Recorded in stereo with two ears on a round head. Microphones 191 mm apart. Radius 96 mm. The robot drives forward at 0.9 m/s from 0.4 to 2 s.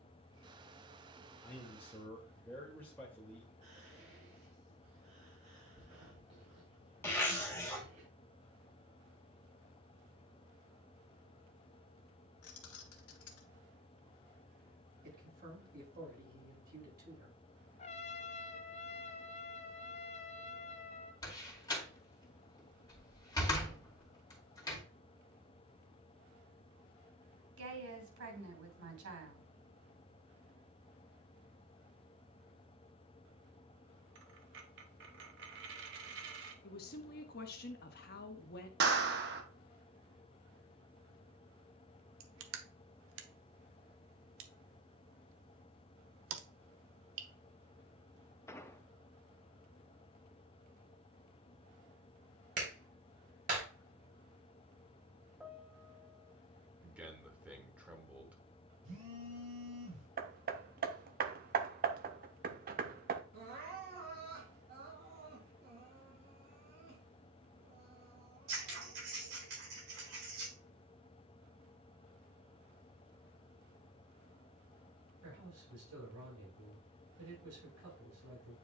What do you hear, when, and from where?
1.4 s a man speaking: 10° left (ahead or behind), 1.2 m
3.6 s whispering: 35° right (ahead or behind), 3.5 m
7.0 s a zipper: 10° left (ahead or behind), 2.5 m
12.4 s keys jangling: 75° left (ahead or behind), 1.1 m
15.0 s a man speaking: 45° right (ahead or behind), 5 m
17.8 s a trumpet: 30° left (ahead or behind), 0.6 m
21.2 s a door slam: 15° left (ahead or behind), 2 m
27.6 s a woman speaking: 70° right (ahead or behind), 3.5 m
34.1 s a dropped coin: 60° right (ahead or behind), 1.1 m
36.6 s a woman speaking: 45° left (ahead or behind), 1.2 m
38.8 s a clap: 50° right (ahead or behind), 1.2 m
42.2 s crushing: 65° right (ahead or behind), 0.8 m
48.5 s an explosion: 10° left (ahead or behind), 0.5 m
52.6 s a clap: 40° right (ahead or behind), 3.5 m
55.4 s a piano: 5° right (ahead or behind), 0.7 m
56.8 s a man speaking: 5° right (ahead or behind), 1.4 m
58.8 s a phone buzzing: 35° right (ahead or behind), 5 m
60.2 s hammering: 45° right (ahead or behind), 0.6 m
63.3 s crying: 50° right (ahead or behind), 2 m
68.5 s scissors: 60° right (ahead or behind), 5 m
75.2 s a man speaking: 75° right (ahead or behind), 4 m